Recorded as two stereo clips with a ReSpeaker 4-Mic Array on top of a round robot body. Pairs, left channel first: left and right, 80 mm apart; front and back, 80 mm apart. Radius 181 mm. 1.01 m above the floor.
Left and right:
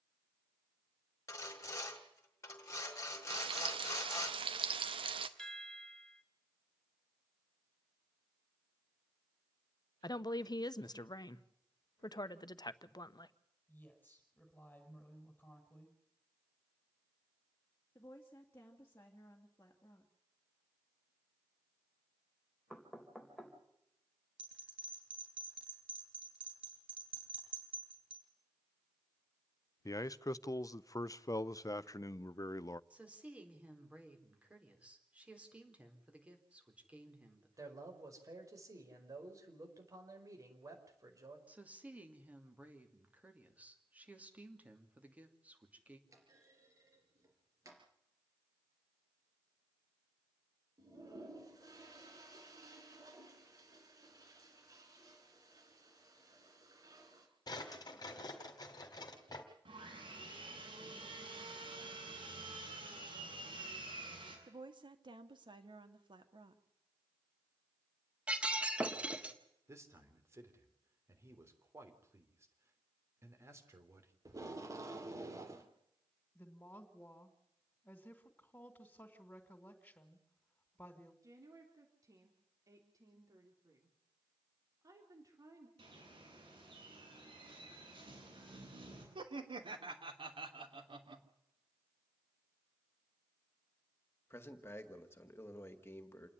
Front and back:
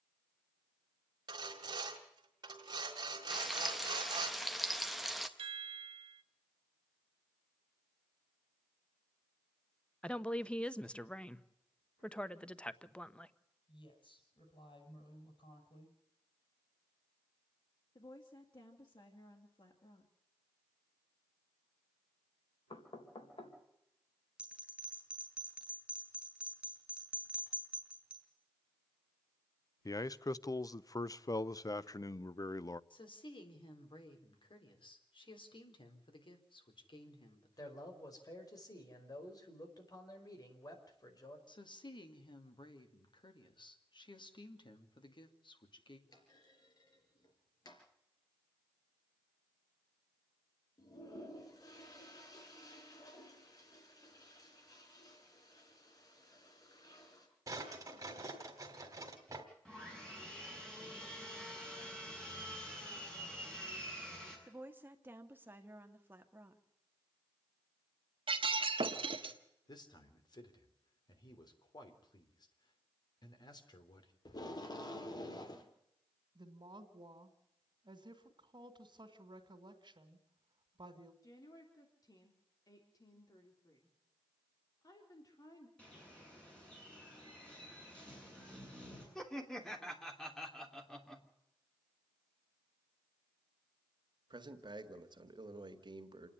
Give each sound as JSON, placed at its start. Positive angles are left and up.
{"t": 1.3, "sound": "sawing", "azimuth_deg": 145, "distance_m": 1.7}
{"t": 3.3, "sound": "frying", "azimuth_deg": -90, "distance_m": 0.6}
{"t": 5.4, "sound": "a chime", "azimuth_deg": 170, "distance_m": 0.5}
{"t": 10.0, "sound": "a woman speaking", "azimuth_deg": 75, "distance_m": 1.1}
{"t": 13.7, "sound": "a woman speaking", "azimuth_deg": 20, "distance_m": 7.5}
{"t": 17.9, "sound": "a woman speaking", "azimuth_deg": 30, "distance_m": 2.0}
{"t": 22.7, "sound": "knocking", "azimuth_deg": 5, "distance_m": 4.0}
{"t": 24.4, "sound": "a bell", "azimuth_deg": -100, "distance_m": 6.0}
{"t": 29.9, "sound": "a man speaking", "azimuth_deg": 45, "distance_m": 0.7}
{"t": 32.9, "sound": "a woman speaking", "azimuth_deg": -15, "distance_m": 4.0}
{"t": 37.6, "sound": "a man speaking", "azimuth_deg": -40, "distance_m": 5.0}
{"t": 41.5, "sound": "a woman speaking", "azimuth_deg": -20, "distance_m": 3.0}
{"t": 46.1, "sound": "a clunk", "azimuth_deg": -40, "distance_m": 3.5}
{"t": 50.8, "sound": "a toilet flushing", "azimuth_deg": -45, "distance_m": 4.0}
{"t": 57.5, "sound": "a drawer", "azimuth_deg": 130, "distance_m": 1.6}
{"t": 59.6, "sound": "sawing", "azimuth_deg": -80, "distance_m": 6.5}
{"t": 64.5, "sound": "a woman speaking", "azimuth_deg": -115, "distance_m": 1.9}
{"t": 68.3, "sound": "breaking glass", "azimuth_deg": -165, "distance_m": 1.6}
{"t": 69.7, "sound": "a man speaking", "azimuth_deg": -35, "distance_m": 3.5}
{"t": 74.2, "sound": "tape being pulled", "azimuth_deg": -40, "distance_m": 2.5}
{"t": 76.3, "sound": "a woman speaking", "azimuth_deg": 155, "distance_m": 2.5}
{"t": 81.2, "sound": "a woman speaking", "azimuth_deg": -45, "distance_m": 3.5}
{"t": 85.8, "sound": "a bird", "azimuth_deg": -75, "distance_m": 9.0}
{"t": 89.2, "sound": "laughter", "azimuth_deg": -85, "distance_m": 3.0}
{"t": 94.3, "sound": "a man speaking", "azimuth_deg": 150, "distance_m": 1.9}